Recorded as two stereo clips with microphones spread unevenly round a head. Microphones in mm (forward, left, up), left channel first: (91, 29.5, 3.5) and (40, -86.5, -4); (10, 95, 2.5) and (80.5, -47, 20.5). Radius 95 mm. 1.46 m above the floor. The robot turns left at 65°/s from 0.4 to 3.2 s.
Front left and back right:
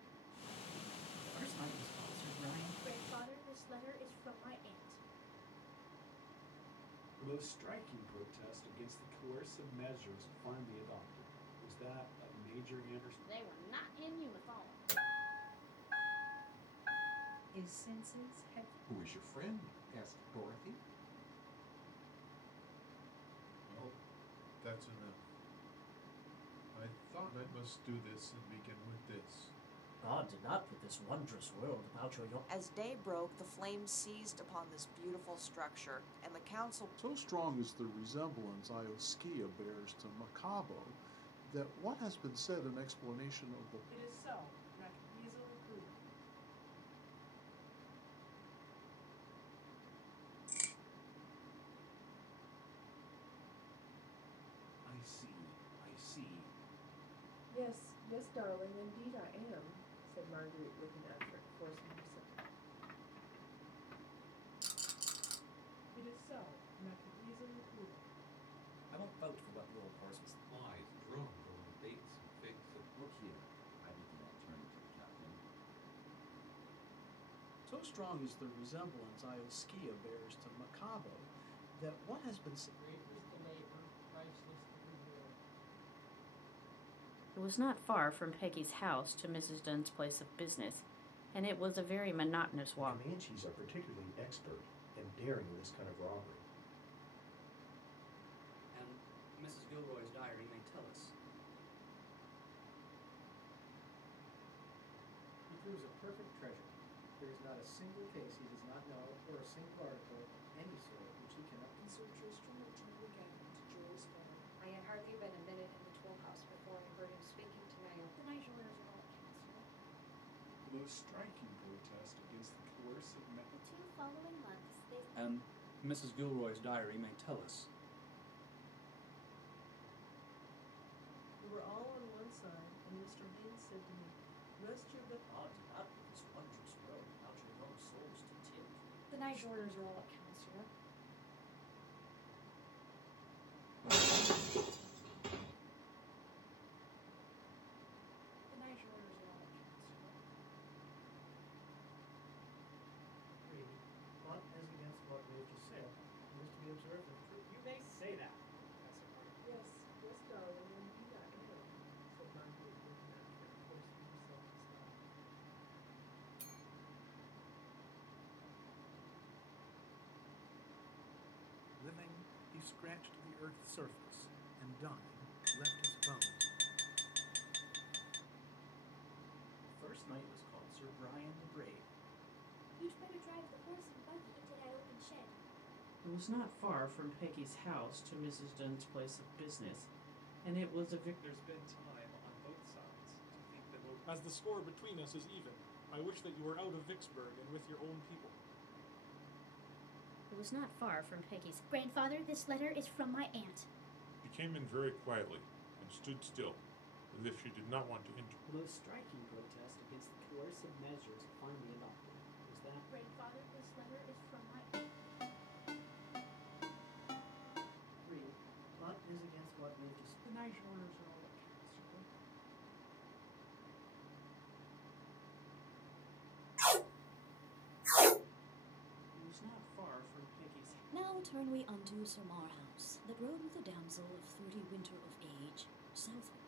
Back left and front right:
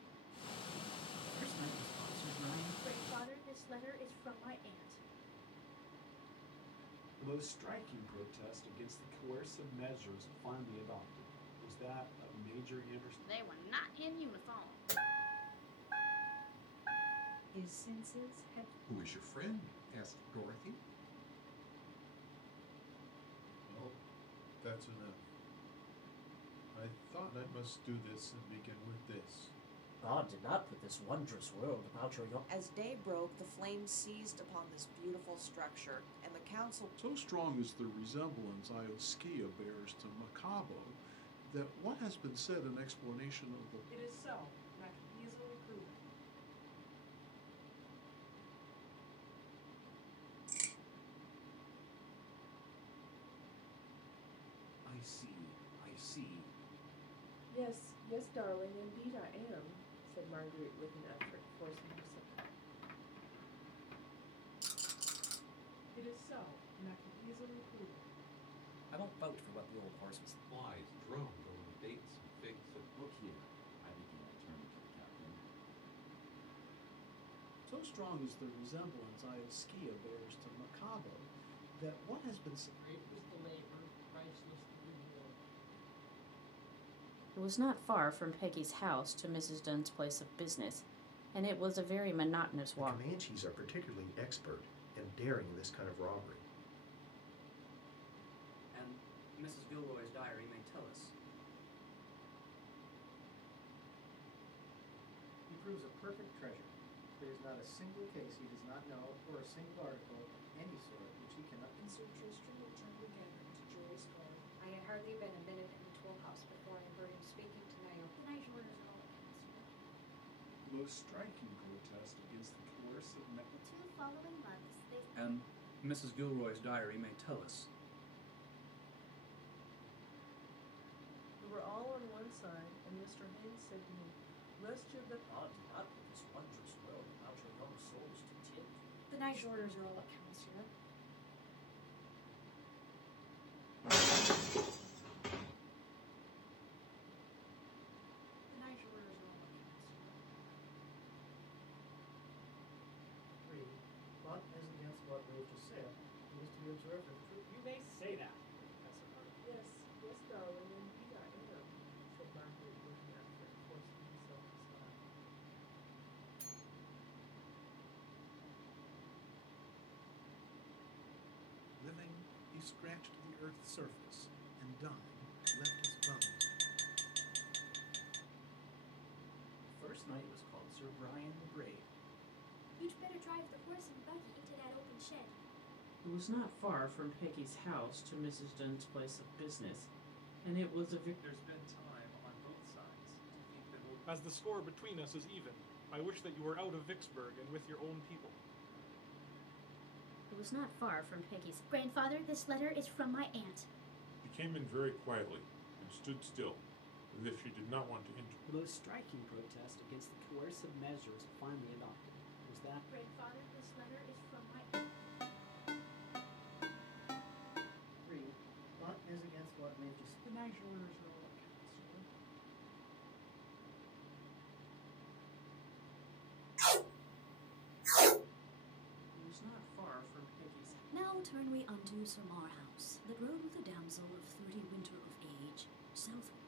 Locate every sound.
1.2 s a man speaking: 20° right, 2.5 m; by 2.7 s 120° right, 2.5 m
2.8 s a woman speaking: 135° right, 1.8 m; by 5.0 s 160° right, 1.8 m
7.2 s a man speaking: 145° right, 2 m
13.3 s a woman speaking: 135° left, 0.5 m
14.9 s a chime: 140° right, 0.7 m
17.5 s a woman speaking: 95° right, 1.1 m
18.9 s a man speaking: 150° left, 1.7 m
23.7 s a man speaking: 175° right, 0.8 m
30.0 s a man speaking: 170° right, 0.9 m
32.5 s a woman speaking: 25° right, 0.6 m
37.0 s a man speaking: 50° right, 0.6 m
43.9 s a woman speaking: 155° right, 2 m
50.5 s a crack: 40° right, 0.8 m
54.9 s a man speaking: 160° left, 0.8 m
57.5 s a woman speaking: straight behind, 1.2 m
61.2 s typing on a keyboard: 125° left, 0.8 m
64.6 s a rattle: 85° right, 1.0 m
66.0 s a woman speaking: 140° left, 1.4 m
68.9 s a man speaking: 85° left, 0.7 m
70.5 s a man speaking: 155° right, 1.8 m
73.0 s a man speaking: 150° right, 2.5 m
77.7 s a man speaking: 25° right, 0.8 m
82.8 s a woman speaking: 155° right, 2 m
87.4 s a woman speaking: 5° right, 0.6 m
92.8 s a man speaking: 130° left, 0.8 m
98.7 s a man speaking: 175° right, 1.5 m
105.5 s a man speaking: 140° right, 2.0 m
111.8 s a woman speaking: 100° right, 1.6 m
114.6 s a woman speaking: 115° right, 1.6 m
118.2 s a woman speaking: 75° right, 0.9 m
120.7 s a man speaking: 105° right, 1.3 m
123.5 s a woman speaking: 65° right, 1.0 m
125.2 s a man speaking: 65° right, 1.2 m
131.4 s a woman speaking: 30° left, 0.8 m
135.3 s a man speaking: 175° right, 1.8 m
139.1 s a woman speaking: 165° left, 1.4 m
143.8 s breaking glass: 145° right, 0.6 m
148.5 s a woman speaking: 90° right, 1.7 m
153.4 s a man speaking: 150° right, 2.0 m
157.5 s a man speaking: 155° right, 1.9 m
159.4 s a woman speaking: 155° right, 1.9 m
166.4 s a bell: 85° right, 1.5 m
171.8 s a man speaking: 35° right, 0.6 m
175.4 s tapping: 45° right, 0.8 m
179.7 s a man speaking: 165° right, 1.8 m
182.8 s a woman speaking: 130° left, 0.9 m
186.0 s a woman speaking: 100° right, 0.8 m
191.2 s a man speaking: 100° right, 1.2 m
194.1 s a man speaking: 15° left, 0.7 m
200.3 s a woman speaking: 100° right, 0.5 m
201.7 s a woman speaking: 95° right, 0.7 m
204.2 s a man speaking: 100° right, 0.6 m
208.5 s a man speaking: 105° left, 0.5 m
212.9 s a woman speaking: 165° left, 1.0 m
214.7 s a ringtone: 45° left, 1.1 m
218.1 s a man speaking: 125° right, 1.3 m
220.2 s a woman speaking: 110° right, 1.0 m
226.6 s tape being pulled: 35° right, 0.6 m
229.2 s a woman speaking: 85° right, 0.9 m
230.9 s a woman speaking: 70° right, 0.6 m